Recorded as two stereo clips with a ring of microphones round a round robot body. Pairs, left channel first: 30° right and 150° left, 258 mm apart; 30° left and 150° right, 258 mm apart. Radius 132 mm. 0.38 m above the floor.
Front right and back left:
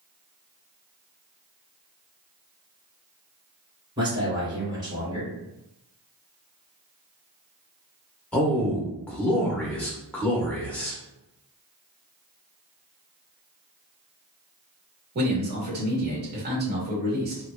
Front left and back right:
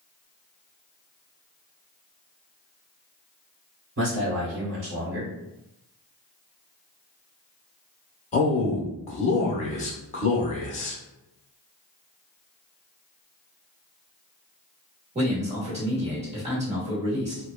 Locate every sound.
4.0 s a man speaking: 145° right, 1.7 m
8.3 s a man speaking: 50° left, 1.0 m
15.2 s a man speaking: 160° left, 1.4 m